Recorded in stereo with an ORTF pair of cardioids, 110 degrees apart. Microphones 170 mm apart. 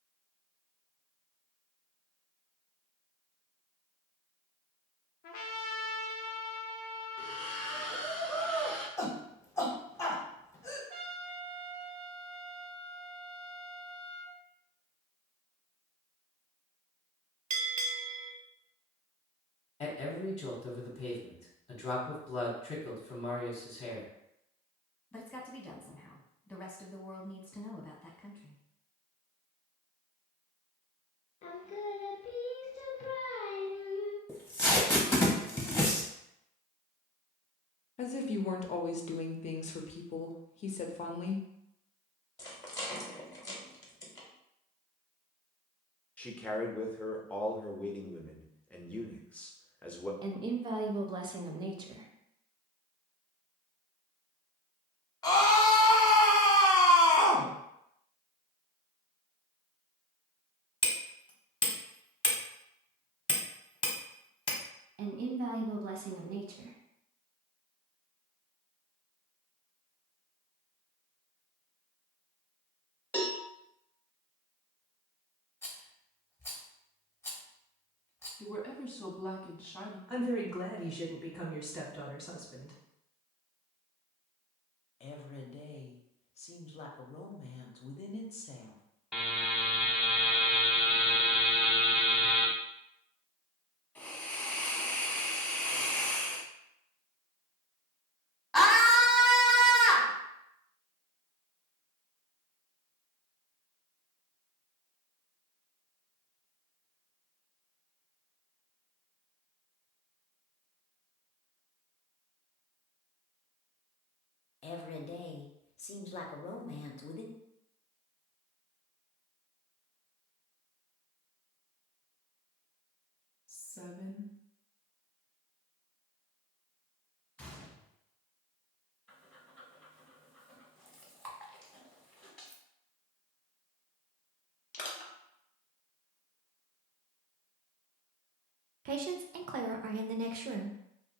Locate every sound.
5.2 s a trumpet: 70° left, 0.5 m
7.2 s a splash: 5° left, 0.9 m
9.0 s a shout: 15° left, 0.9 m
10.9 s a trumpet: 35° right, 0.6 m
17.5 s a bell: 45° right, 0.5 m
19.8 s a man speaking: 30° left, 0.8 m
25.1 s a woman speaking: 10° left, 1.0 m
31.4 s singing: 45° left, 0.5 m
34.3 s tape being pulled: 10° left, 0.9 m
38.0 s a woman speaking: 40° left, 0.6 m
42.4 s a rattle: 20° left, 0.8 m
46.2 s a man speaking: 10° left, 0.6 m
50.2 s a woman speaking: 30° right, 0.5 m
55.2 s a scream: 20° left, 0.8 m
60.8 s hammering: 30° left, 0.8 m
65.0 s a woman speaking: 70° right, 0.8 m
73.1 s a cowbell: 15° left, 0.9 m
75.6 s a rattle: 15° left, 0.8 m
78.4 s a woman speaking: 10° left, 0.9 m
80.1 s a woman speaking: straight ahead, 0.8 m
85.0 s a woman speaking: 40° left, 0.7 m
89.1 s a buzzer: straight ahead, 0.8 m
94.0 s a hiss: 10° left, 1.0 m
98.5 s a scream: straight ahead, 0.8 m
114.6 s a woman speaking: 40° left, 0.6 m
123.5 s a woman speaking: 15° left, 0.9 m
127.4 s a gunshot: 10° left, 1.0 m
129.1 s breathing: 5° left, 0.9 m
134.7 s crushing: 50° left, 0.7 m
138.8 s a woman speaking: 60° right, 0.5 m